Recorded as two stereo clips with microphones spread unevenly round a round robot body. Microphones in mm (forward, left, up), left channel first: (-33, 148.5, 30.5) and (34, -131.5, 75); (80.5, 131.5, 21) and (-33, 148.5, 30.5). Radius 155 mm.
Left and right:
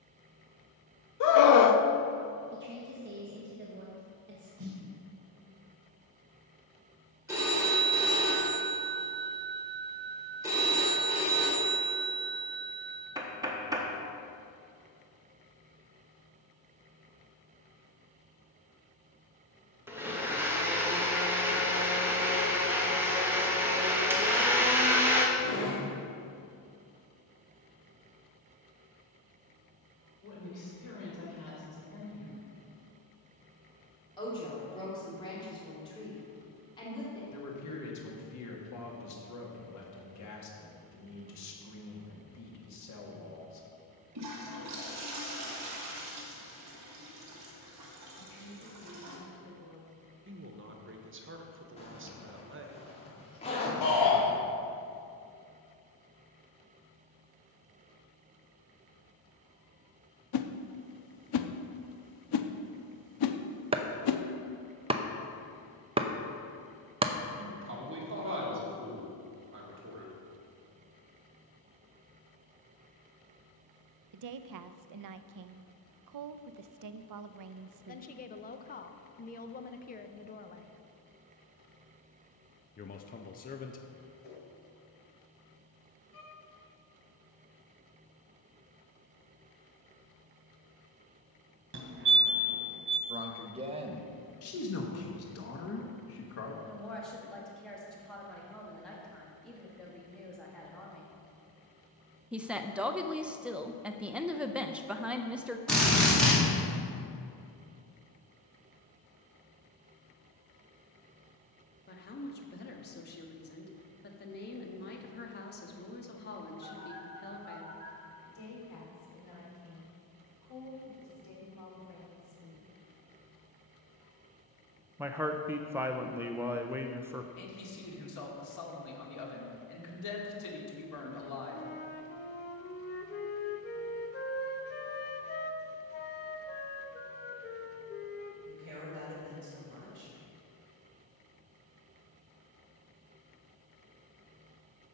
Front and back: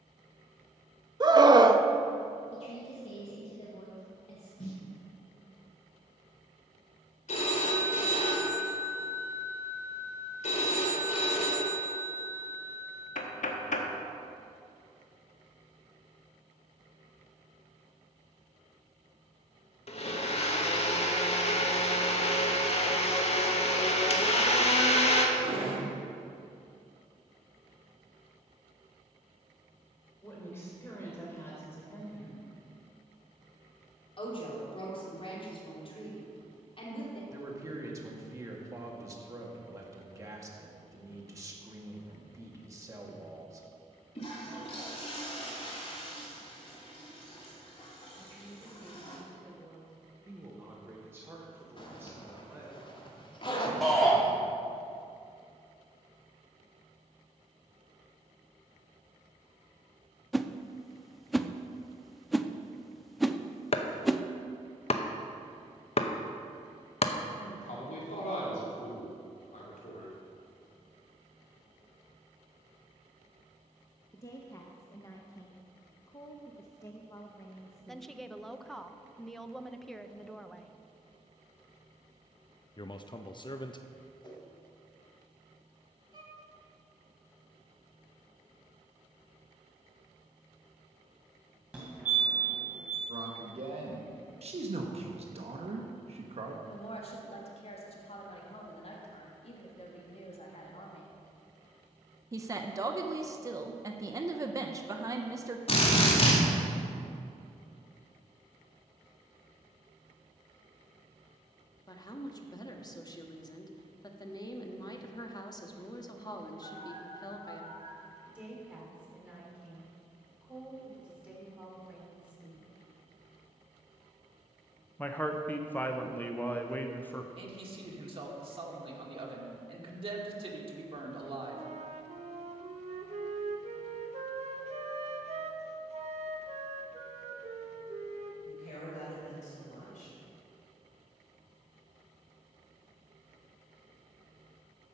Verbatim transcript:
It really fades into the mode of escape. What an experience I've had since I've been here. Ojo broke some branches from a tree, and with them... There were periods when fear clogged his throat and left him gasping with the need to scream and beat his cell walls. The trees fade into the void. He will not break his heart for the rest of L A. You probably thought I was a fool, I retorted. The day passed and night came, cold with the steady fall of rain and snow. Then she gave a low call, and the old woman appeared in the doorway. Your most humble servant. Drunk again. She's no king's daughter. She cried. No more I shouldn't like to carry such a pot of money home in the nighttime, even if there be news I had it on me. He sat doggedly still at the end of a bench behind Mister But how much better, so she reasoned, that the name and might of her house as rulers of Holland should be held by a... Day passed and night came, cold with the steady fall of rain and sleet. My heart beat violently while I waited for... And he seated himself solemnly on the oven and condemned Tibby to be burned alive. You care about him then so much?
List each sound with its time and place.
1.2 s a scream: 115° left, 0.9 m
2.5 s a woman speaking: 20° right, 1.2 m
4.6 s a snare drum: 55° right, 3 m
7.3 s a phone ringing: 5° left, 3 m
13.2 s knocking: straight ahead, 0.9 m
19.9 s a blender: 10° left, 1.2 m
25.4 s a drawer: 140° left, 2.5 m
30.2 s a woman speaking: 60° left, 4 m
34.2 s a woman speaking: 30° left, 3.5 m
37.3 s a man speaking: 105° left, 2 m
44.1 s a toilet flushing: 45° right, 1.9 m
48.2 s a woman speaking: 115° left, 4 m
50.2 s a man speaking: 115° right, 1.1 m
51.8 s a zipper: 35° left, 2 m
53.8 s a shout: 80° left, 1.9 m
60.3 s a whoosh: 85° left, 0.7 m
63.7 s chopping: straight ahead, 0.7 m
67.4 s a man speaking: 25° right, 2 m
74.1 s a woman speaking: 70° right, 0.5 m
77.9 s a woman speaking: 70° left, 0.8 m
82.8 s a man speaking: 45° left, 0.6 m
84.2 s a whoosh: 45° left, 2.5 m
86.1 s a violin: 120° left, 2.5 m
91.7 s a fire alarm: 105° right, 1.8 m
93.1 s a man speaking: 150° right, 1.1 m
94.4 s a man speaking: 140° left, 1.1 m
96.7 s a woman speaking: 20° left, 1.6 m
102.3 s a woman speaking: straight behind, 0.6 m
105.7 s a drill: 20° left, 2 m
111.9 s a woman speaking: 50° left, 1.4 m
116.6 s a phone buzzing: 10° right, 4 m
118.3 s a woman speaking: 90° left, 4 m
125.0 s a man speaking: 15° left, 0.6 m
127.4 s a man speaking: 125° left, 2 m
131.5 s a flute: 150° left, 1.0 m
138.5 s a woman speaking: 20° right, 4 m